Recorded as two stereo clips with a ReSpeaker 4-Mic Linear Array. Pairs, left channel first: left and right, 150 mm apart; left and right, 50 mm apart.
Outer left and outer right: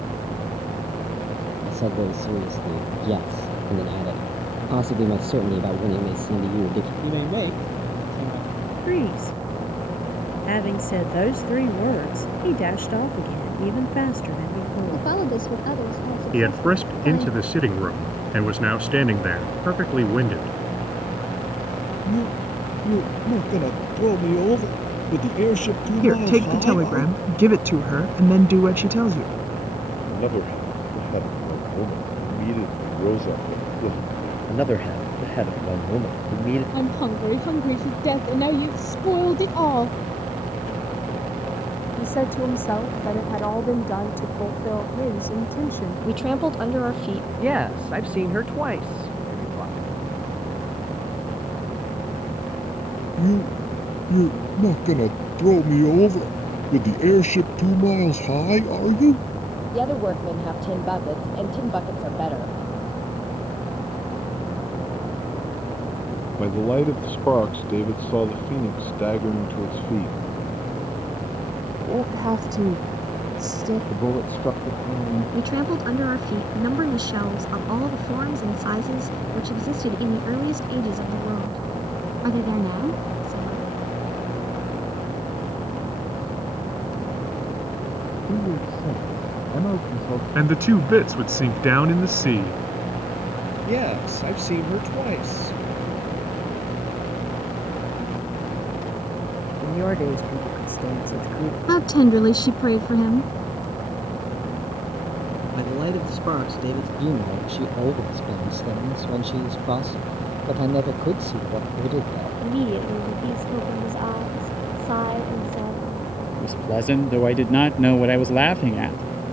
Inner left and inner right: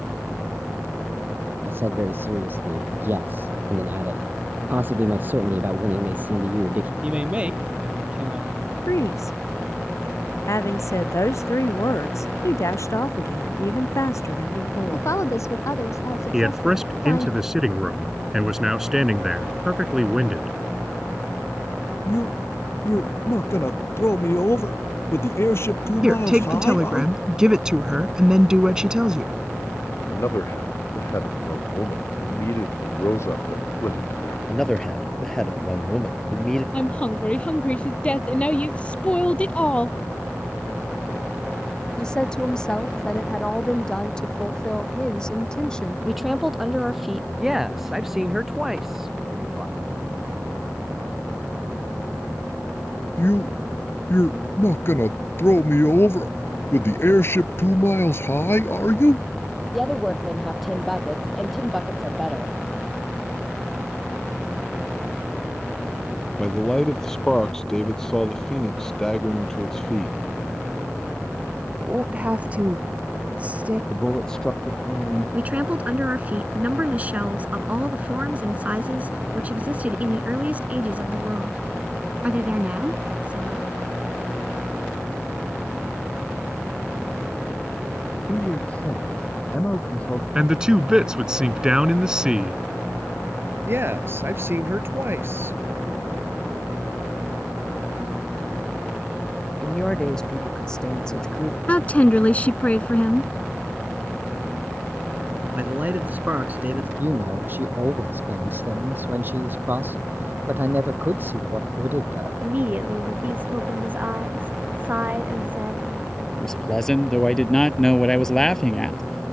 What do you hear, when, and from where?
1.6 s a man speaking: 45° right (ahead or behind); by 6.9 s 35° right (ahead or behind)
7.0 s a man speaking: 25° right (ahead or behind)
8.9 s a woman speaking: 70° left (ahead or behind)
14.9 s a woman speaking: 65° left (ahead or behind)
16.3 s a man speaking: 10° right (ahead or behind)
22.1 s a man speaking: 55° left (ahead or behind)
26.0 s a woman speaking: 15° right (ahead or behind)
30.1 s a man speaking: 55° left (ahead or behind)
34.5 s a man speaking: 10° left (ahead or behind)
36.7 s a woman speaking: 25° left (ahead or behind)
42.0 s a woman speaking: 15° left (ahead or behind)
46.0 s a woman speaking: 5° right (ahead or behind)
47.4 s a man speaking: 10° right (ahead or behind)
53.2 s a man speaking: 50° left (ahead or behind)
59.7 s a woman speaking: centre (ahead or behind)
66.4 s a man speaking: 10° left (ahead or behind)
71.8 s a woman speaking: 25° right (ahead or behind)
73.9 s a man speaking: 10° left (ahead or behind)
75.3 s a woman speaking: 30° right (ahead or behind)
82.2 s a woman speaking: 25° right (ahead or behind)
88.2 s a man speaking: 25° left (ahead or behind)
90.3 s a man speaking: 15° right (ahead or behind)
93.7 s a man speaking: 50° right (ahead or behind)
99.6 s a man speaking: 15° left (ahead or behind)
101.7 s a woman speaking: 30° left (ahead or behind)
105.5 s a man speaking: 35° right (ahead or behind)
107.0 s a man speaking: 40° right (ahead or behind)
112.4 s a woman speaking: 35° right (ahead or behind)
116.4 s a man speaking: 10° left (ahead or behind)